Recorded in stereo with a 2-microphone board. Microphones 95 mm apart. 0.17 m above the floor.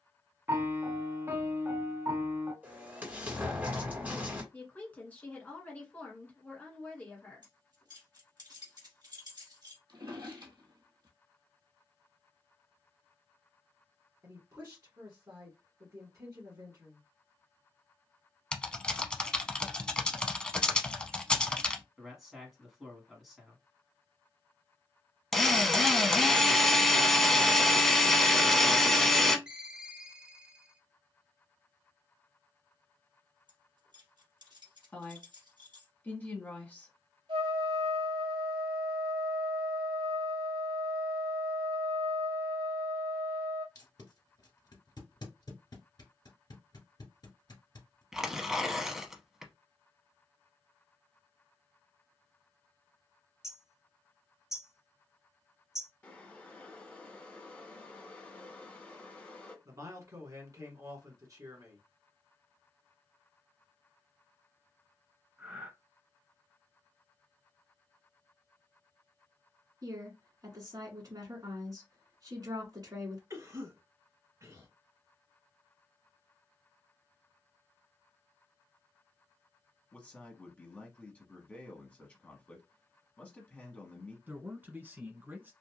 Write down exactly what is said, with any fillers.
The acquaintance she had already formed were unworthy of her. And he pushed her aside with the intention of entering. The rat sagged to the floor without a sound. Five. Indian rice. The mild Cohen came often to cheer me. Here, at the sight which met her eyes, she dropped the tray with... What side would be likely to prevail in such conflict must depend on the meat. There were to be seen great...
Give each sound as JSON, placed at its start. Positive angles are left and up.
{"t": 0.5, "sound": "a piano", "side_deg": -25, "distance_m": 0.6}
{"t": 2.6, "sound": "an explosion", "side_deg": -20, "distance_m": 1.9}
{"t": 4.5, "sound": "a woman speaking", "side_deg": 15, "distance_m": 1.5}
{"t": 7.4, "sound": "keys jangling", "side_deg": -45, "distance_m": 1.9}
{"t": 9.9, "sound": "a drawer", "side_deg": -45, "distance_m": 1.3}
{"t": 14.2, "sound": "a woman speaking", "side_deg": -35, "distance_m": 1.5}
{"t": 18.5, "sound": "typing on a keyboard", "side_deg": 10, "distance_m": 0.5}
{"t": 22.0, "sound": "a man speaking", "side_deg": 0, "distance_m": 1.4}
{"t": 25.3, "sound": "a drill", "side_deg": 5, "distance_m": 0.7}
{"t": 29.5, "sound": "a ringtone", "side_deg": -10, "distance_m": 1.2}
{"t": 33.5, "sound": "keys jangling", "side_deg": -55, "distance_m": 1.5}
{"t": 34.9, "sound": "a woman speaking", "side_deg": 20, "distance_m": 1.2}
{"t": 37.3, "sound": "a trumpet", "side_deg": -70, "distance_m": 0.9}
{"t": 43.8, "sound": "tape being pulled", "side_deg": 45, "distance_m": 1.5}
{"t": 48.1, "sound": "tearing paper", "side_deg": -5, "distance_m": 0.7}
{"t": 53.4, "sound": "hammering", "side_deg": -5, "distance_m": 1.1}
{"t": 56.0, "sound": "boiling", "side_deg": 20, "distance_m": 1.2}
{"t": 59.6, "sound": "a man speaking", "side_deg": -35, "distance_m": 1.4}
{"t": 65.4, "sound": "breathing", "side_deg": -15, "distance_m": 1.7}
{"t": 69.8, "sound": "a woman speaking", "side_deg": -45, "distance_m": 1.6}
{"t": 73.3, "sound": "a cough", "side_deg": -35, "distance_m": 2.0}
{"t": 79.9, "sound": "a man speaking", "side_deg": 15, "distance_m": 1.1}
{"t": 84.3, "sound": "a man speaking", "side_deg": -20, "distance_m": 1.4}